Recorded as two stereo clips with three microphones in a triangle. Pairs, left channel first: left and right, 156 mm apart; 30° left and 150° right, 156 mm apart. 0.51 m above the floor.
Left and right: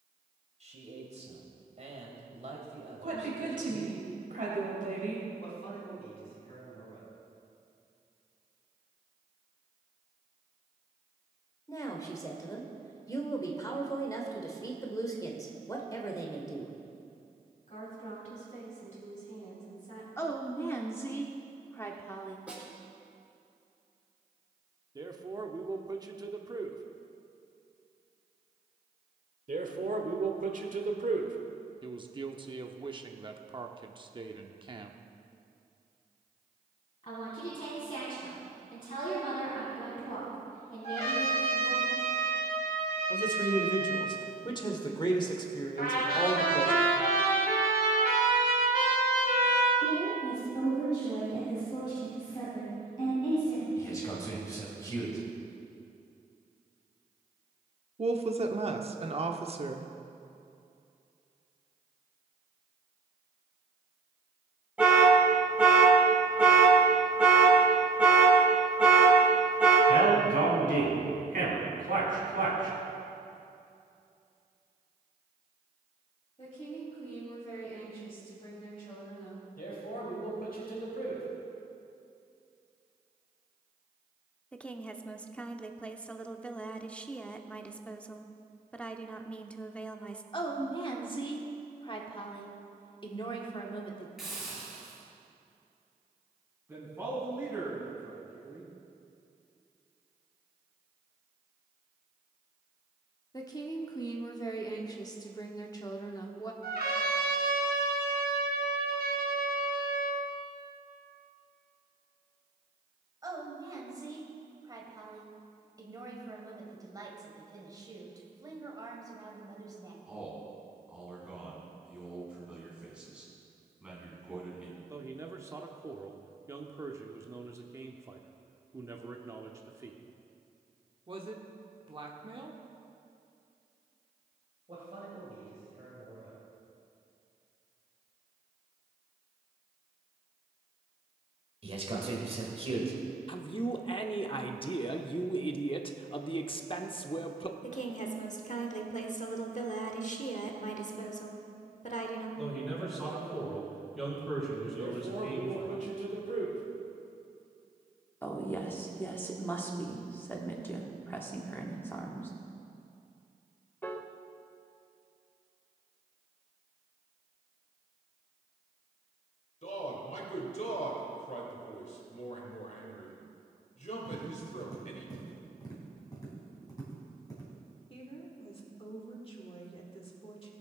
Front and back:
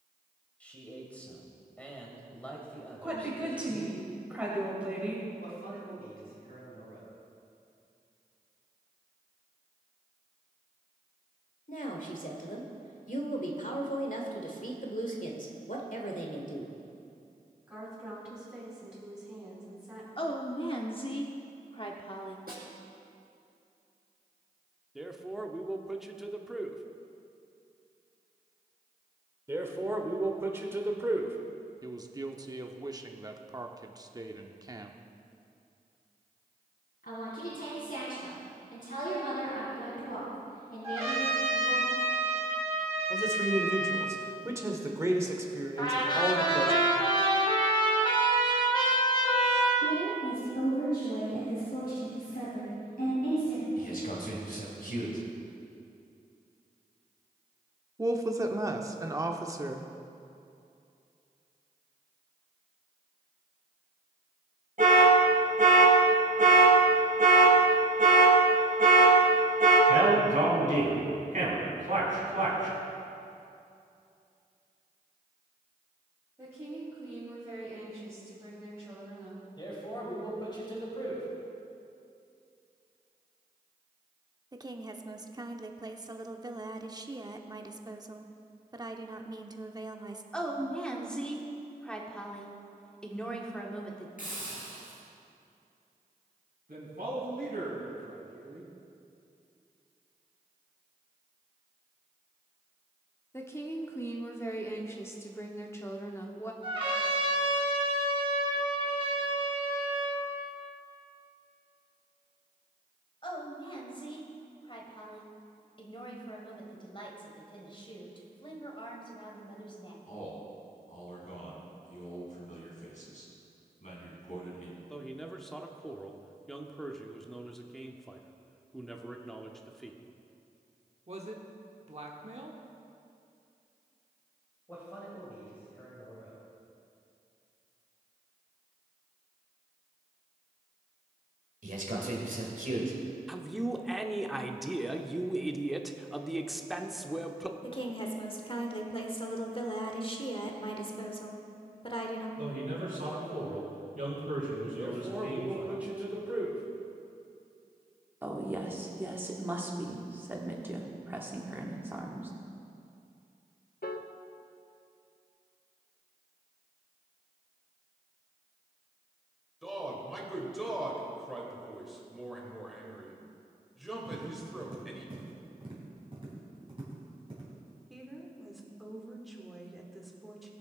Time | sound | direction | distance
0.6 | a man speaking | 50° right | 2 m
3.0 | a woman speaking | 70° right | 2.5 m
5.4 | a man speaking | 40° left | 4 m
11.7 | a woman speaking | 25° left | 1.6 m
17.7 | a woman speaking | 135° left | 4 m
20.2 | a woman speaking | 30° left | 0.8 m
22.5 | a snare drum | 170° right | 4.5 m
24.9 | a man speaking | 65° right | 0.8 m
29.5 | a man speaking | 80° right | 1.2 m
31.8 | a man speaking | 105° right | 0.7 m
37.0 | a woman speaking | 40° left | 3.5 m
40.8 | a trumpet | 135° left | 3.5 m
43.1 | a man speaking | 145° left | 1.5 m
45.8 | a trumpet | 90° left | 2 m
49.8 | a woman speaking | 30° left | 3.5 m
53.8 | a man speaking | 20° left | 3 m
58.0 | a woman speaking | 90° right | 0.9 m
64.8 | an alarm | 170° right | 3.5 m
69.9 | a man speaking | 115° right | 4 m
76.4 | a woman speaking | 140° left | 3 m
79.6 | a man speaking | 90° left | 3.5 m
84.5 | a woman speaking | 165° left | 0.7 m
90.3 | a woman speaking | 110° left | 1.3 m
94.2 | a hiss | straight ahead | 4.5 m
96.7 | a man speaking | 165° right | 4 m
103.3 | a woman speaking | 75° left | 1.1 m
106.6 | a trumpet | 95° right | 3.5 m
113.2 | a woman speaking | 25° right | 2.0 m
120.1 | a man speaking | 5° right | 3.5 m
124.9 | a man speaking | 55° right | 0.9 m
131.1 | a man speaking | 130° right | 1.0 m
134.7 | a man speaking | 45° right | 2.5 m
141.6 | a man speaking | 135° right | 2.5 m
143.3 | a man speaking | 120° left | 0.8 m
147.6 | a woman speaking | 75° left | 1.3 m
152.4 | a man speaking | straight behind | 4 m
154.7 | a man speaking | 70° right | 1.8 m
158.2 | a woman speaking | 150° left | 1.4 m
163.8 | a piano | 15° left | 0.6 m
169.6 | a man speaking | 120° left | 2.5 m
174.1 | tapping | 155° left | 3.5 m
177.9 | a woman speaking | 120° left | 1.6 m